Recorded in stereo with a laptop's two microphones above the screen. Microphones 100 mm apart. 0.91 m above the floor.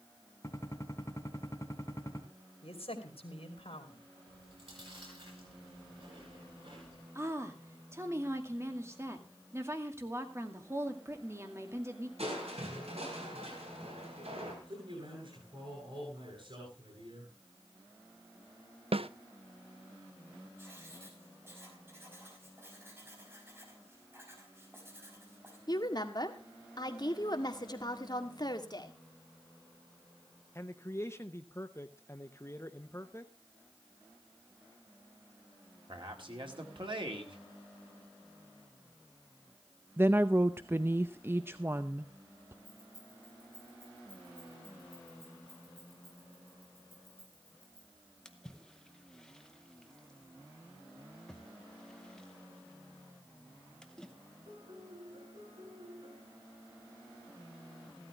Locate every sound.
0.4 s a gunshot: 30° left (ahead or behind), 2.5 m
2.6 s a man speaking: 70° left (ahead or behind), 3.5 m
4.3 s chewing: 70° right (ahead or behind), 9 m
7.2 s a woman speaking: 25° right (ahead or behind), 2.5 m
12.2 s crushing: 85° right, 4.5 m
14.7 s a man speaking: 60° right (ahead or behind), 8.5 m
18.9 s a snare drum: 70° right (ahead or behind), 0.5 m
20.6 s writing: 25° right (ahead or behind), 5 m
25.7 s a woman speaking: 45° left (ahead or behind), 1.8 m
30.6 s a man speaking: 25° left (ahead or behind), 0.6 m
35.9 s a man speaking: 55° right (ahead or behind), 1.9 m
40.0 s a woman speaking: 20° right (ahead or behind), 0.7 m
42.6 s keys jangling: 55° right (ahead or behind), 8.5 m
48.2 s a splash: 5° left (ahead or behind), 0.9 m
54.5 s a piano: 80° right, 9 m